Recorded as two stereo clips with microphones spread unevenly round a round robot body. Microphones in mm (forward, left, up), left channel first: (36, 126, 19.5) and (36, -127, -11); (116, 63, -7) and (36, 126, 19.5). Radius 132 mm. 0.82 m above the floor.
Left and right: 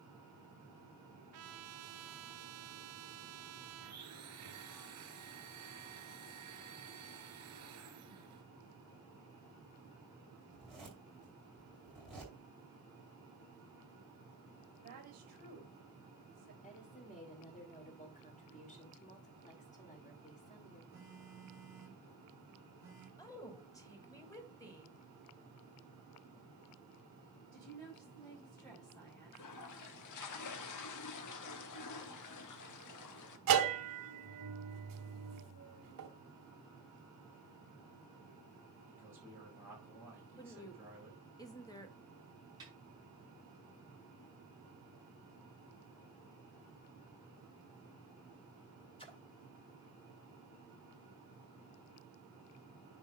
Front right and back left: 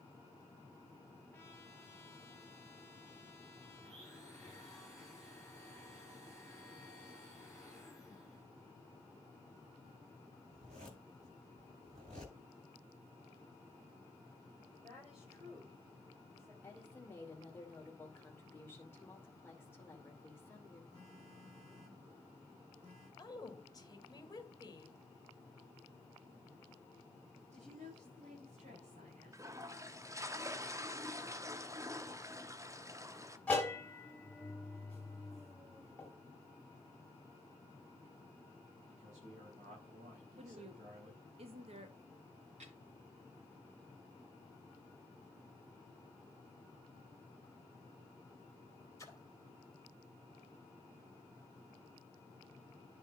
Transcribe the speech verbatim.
That is true. So Edison made another notable contribution to multiplex telegraphy some years ago. Oh, take me with thee. Did you notice the lady's dress I asked? Because we are not alike, he said dryly. Isn't there...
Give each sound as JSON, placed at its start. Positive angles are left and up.
{"t": 1.3, "sound": "a trumpet", "azimuth_deg": -105, "distance_m": 1.0}
{"t": 3.8, "sound": "a blender", "azimuth_deg": -130, "distance_m": 3.0}
{"t": 10.5, "sound": "a zipper", "azimuth_deg": 180, "distance_m": 6.5}
{"t": 14.8, "sound": "a woman speaking", "azimuth_deg": -150, "distance_m": 4.5}
{"t": 16.6, "sound": "a woman speaking", "azimuth_deg": 25, "distance_m": 2.5}
{"t": 20.9, "sound": "a phone buzzing", "azimuth_deg": -170, "distance_m": 3.5}
{"t": 23.2, "sound": "a woman speaking", "azimuth_deg": 10, "distance_m": 3.0}
{"t": 27.5, "sound": "a woman speaking", "azimuth_deg": 175, "distance_m": 5.5}
{"t": 29.3, "sound": "a toilet flushing", "azimuth_deg": 75, "distance_m": 1.2}
{"t": 33.5, "sound": "a bell", "azimuth_deg": -125, "distance_m": 1.6}
{"t": 38.9, "sound": "a man speaking", "azimuth_deg": -170, "distance_m": 5.5}
{"t": 40.4, "sound": "a woman speaking", "azimuth_deg": 170, "distance_m": 1.2}
{"t": 42.6, "sound": "a snare drum", "azimuth_deg": -165, "distance_m": 5.0}
{"t": 49.0, "sound": "a splash", "azimuth_deg": 20, "distance_m": 3.0}